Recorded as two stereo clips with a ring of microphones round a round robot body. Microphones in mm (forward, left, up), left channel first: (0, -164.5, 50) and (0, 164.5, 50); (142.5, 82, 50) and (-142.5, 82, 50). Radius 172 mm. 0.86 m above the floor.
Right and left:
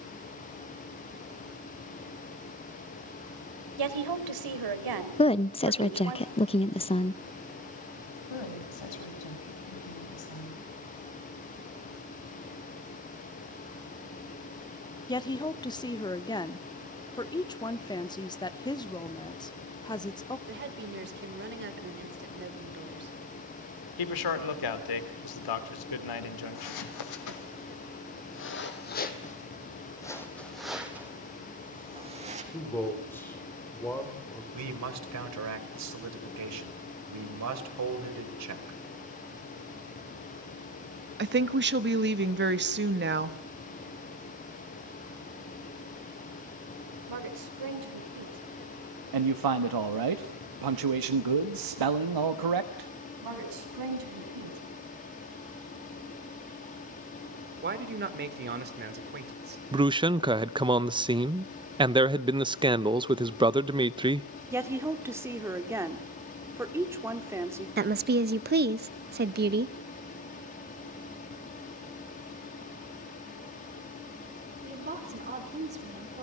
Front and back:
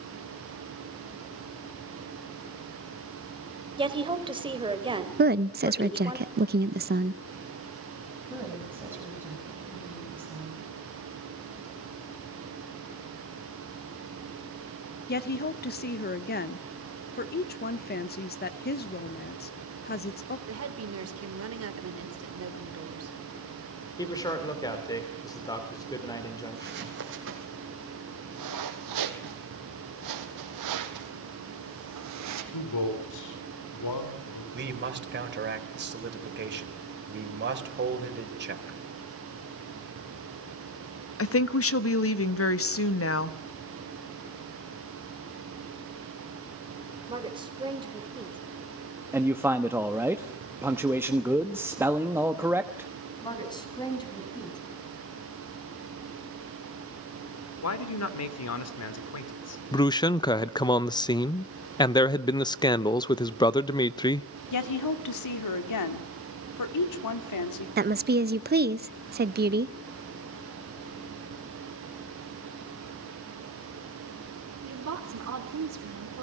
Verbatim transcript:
Yet he hoped to see her again. Good, says Red Jacket, looking at the sun. Yet he hoped to see her again, for each one fancies that his romance has its own. The head beamers came running up in an instant and opened the doors. Keep a sharp lookout, Dick. It's the doctor's good night in junction. Two bolts. One. We must counteract the solidification. We must hold it in check. I think we shall be leaving very soon now. Margaret sprang to her feet. And you find it all right? Punctuation good? Spelling all correct? Margaret sprang to her feet. Why did you not make the honest man's acquaintance? Grushenka had come on the scene, and there had been the scandals with his brother Dmitri. Yet he hoped to see her again, for each one fancied... That must be as you please, said Beauty. We have bought some odd things for him for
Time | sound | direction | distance
3.8 | a woman speaking | 110° left | 3.5 m
5.2 | a woman speaking | 150° right | 0.6 m
8.3 | a woman speaking | 95° right | 7 m
15.1 | a woman speaking | 20° right | 0.9 m
20.5 | a woman speaking | 145° left | 4 m
24.0 | a man speaking | 80° right | 2.5 m
26.6 | footsteps | 120° right | 3 m
32.5 | a man speaking | 5° right | 3.5 m
34.5 | a man speaking | 130° left | 4.5 m
41.2 | a woman speaking | 35° left | 1.3 m
47.1 | a woman speaking | 105° left | 3 m
49.1 | a man speaking | 100° left | 1.2 m
53.2 | a woman speaking | 75° left | 9 m
57.6 | a man speaking | 30° left | 2.5 m
59.7 | a man speaking | 45° left | 0.6 m
64.5 | a woman speaking | 10° left | 2 m
67.8 | a woman speaking | 140° left | 0.8 m
74.6 | a woman speaking | 150° left | 3 m